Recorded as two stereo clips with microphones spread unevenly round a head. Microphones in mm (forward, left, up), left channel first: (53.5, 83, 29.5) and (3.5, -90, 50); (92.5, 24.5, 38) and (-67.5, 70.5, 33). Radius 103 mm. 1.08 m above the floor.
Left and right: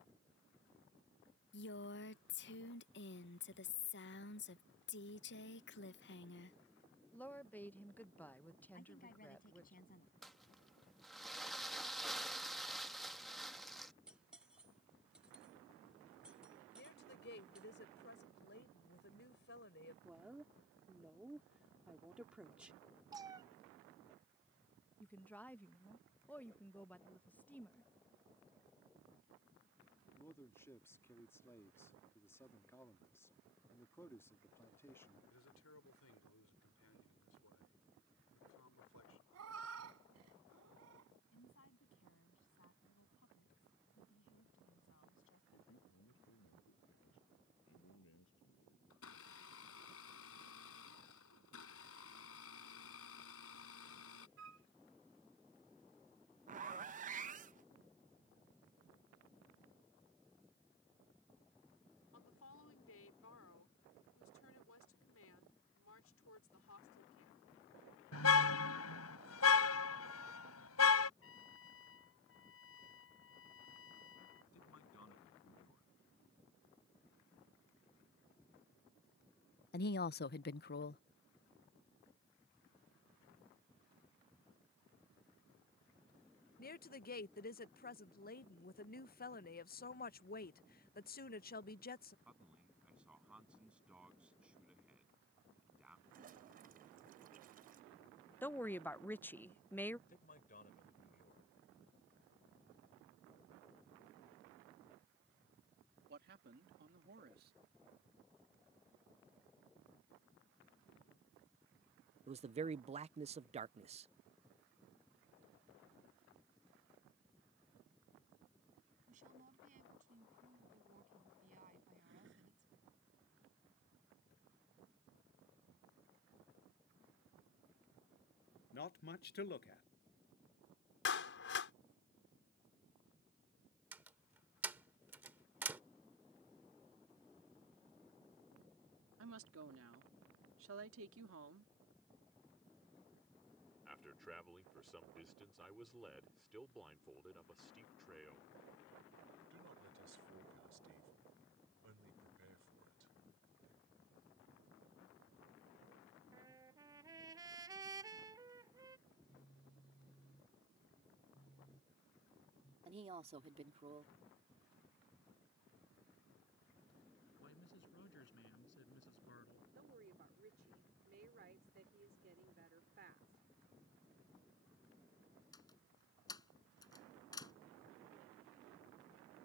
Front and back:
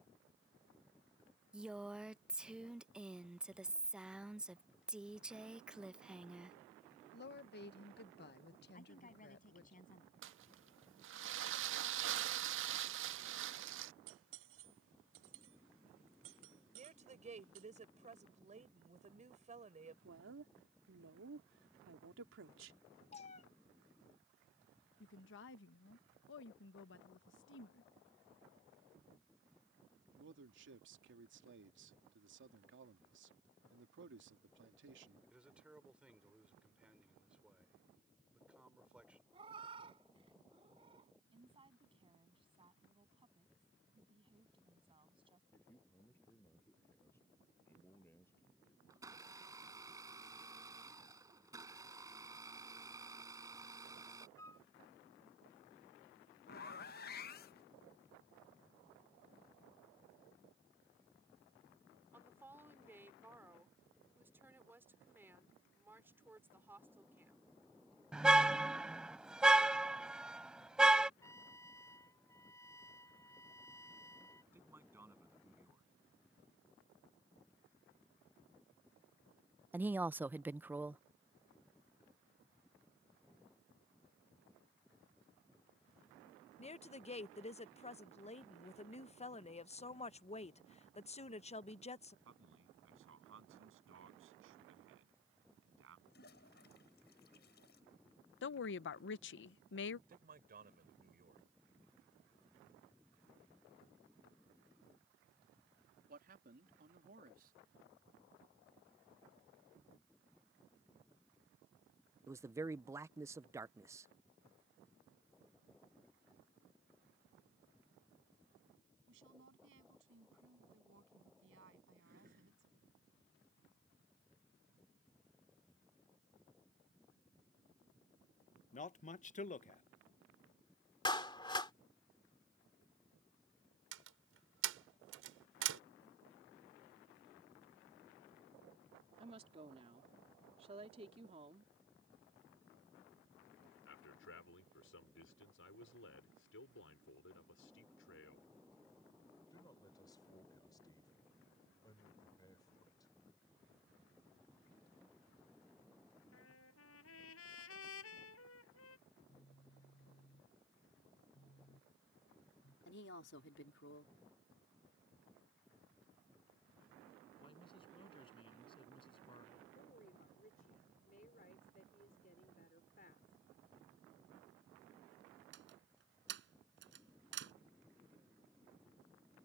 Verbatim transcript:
You're tuned in to the sounds of D J Cliffhanger. Laura bade him goodbye with tender I think I'd rather take a chance on... Near to the gate that is at present laden with a new felony of... Well, no, I won't approach. You can drive, you know, or you can go by the little steamer. Northern ships carried slaves to the southern colonies, and the produce of the plantation. It is a terrible thing to lose a companion in this way. With calm reflection. Inside the carriage sat little puppets who behaved themselves just as... If you promise right now that Anna, you won't ask me. Morrow, whose turn it was to command, marched towards the hostile camp. Take Mike Donovan from New York. And he also had been cruel. Near to the gate that is at present laden with a new felony of so much weight that soon it shall be jetsam. Don't worry about Richie. Mayor... Take Mike Donovan from New York. What happened on the Horace? It was the very blackness of darkness. We shall not be able to improve the working of the eye by our efforts. Not much to look at. I must go now. Shall I take you home? After traveling for some distance, I was led, still blindfolded, up a steep trail. Do not let us forecast evil. Only prepare for it. And he also had been cruel. Why, Missus Rogers, ma'am, said Missus Bartle. Don't worry about Richie. May writes that he is getting better fast.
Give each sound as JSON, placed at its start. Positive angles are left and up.
{"t": 1.5, "sound": "a woman speaking", "azimuth_deg": 80}
{"t": 7.1, "sound": "a woman speaking", "azimuth_deg": -5}
{"t": 8.7, "sound": "a woman speaking", "azimuth_deg": 25}
{"t": 10.2, "sound": "crumpling", "azimuth_deg": 165}
{"t": 14.1, "sound": "cutlery clinking", "azimuth_deg": 170}
{"t": 16.7, "sound": "a woman speaking", "azimuth_deg": 115}
{"t": 20.1, "sound": "a woman speaking", "azimuth_deg": 170}
{"t": 23.1, "sound": "a cat meowing", "azimuth_deg": -55}
{"t": 25.0, "sound": "a woman speaking", "azimuth_deg": -10}
{"t": 30.2, "sound": "a man speaking", "azimuth_deg": 155}
{"t": 35.3, "sound": "a man speaking", "azimuth_deg": 80}
{"t": 39.3, "sound": "a cat meowing", "azimuth_deg": -130}
{"t": 41.3, "sound": "a woman speaking", "azimuth_deg": 105}
{"t": 45.5, "sound": "a man speaking", "azimuth_deg": 60}
{"t": 48.9, "sound": "a blender", "azimuth_deg": 90}
{"t": 54.4, "sound": "a flute", "azimuth_deg": -90}
{"t": 56.5, "sound": "a zipper", "azimuth_deg": -55}
{"t": 62.1, "sound": "a woman speaking", "azimuth_deg": 85}
{"t": 68.1, "sound": "a car horn", "azimuth_deg": 80}
{"t": 71.2, "sound": "a trumpet", "azimuth_deg": 60}
{"t": 74.5, "sound": "a man speaking", "azimuth_deg": 85}
{"t": 79.7, "sound": "a woman speaking", "azimuth_deg": 85}
{"t": 86.6, "sound": "a woman speaking", "azimuth_deg": 40}
{"t": 92.2, "sound": "a man speaking", "azimuth_deg": 170}
{"t": 96.1, "sound": "a toilet flushing", "azimuth_deg": -60}
{"t": 98.4, "sound": "a woman speaking", "azimuth_deg": -5}
{"t": 100.1, "sound": "a man speaking", "azimuth_deg": 125}
{"t": 106.1, "sound": "a man speaking", "azimuth_deg": -150}
{"t": 112.3, "sound": "a man speaking", "azimuth_deg": -140}
{"t": 119.1, "sound": "a woman speaking", "azimuth_deg": -160}
{"t": 122.0, "sound": "a drawer", "azimuth_deg": -145}
{"t": 128.7, "sound": "a man speaking", "azimuth_deg": 35}
{"t": 131.1, "sound": "a clap", "azimuth_deg": 50}
{"t": 133.9, "sound": "a door slam", "azimuth_deg": 170}
{"t": 139.2, "sound": "a woman speaking", "azimuth_deg": -130}
{"t": 143.8, "sound": "a man speaking", "azimuth_deg": -15}
{"t": 149.5, "sound": "a man speaking", "azimuth_deg": -90}
{"t": 156.3, "sound": "a trumpet", "azimuth_deg": -35}
{"t": 159.1, "sound": "a phone buzzing", "azimuth_deg": 5}
{"t": 162.8, "sound": "a woman speaking", "azimuth_deg": -45}
{"t": 167.4, "sound": "a man speaking", "azimuth_deg": 45}
{"t": 169.8, "sound": "a woman speaking", "azimuth_deg": -70}
{"t": 175.5, "sound": "a door slam", "azimuth_deg": 145}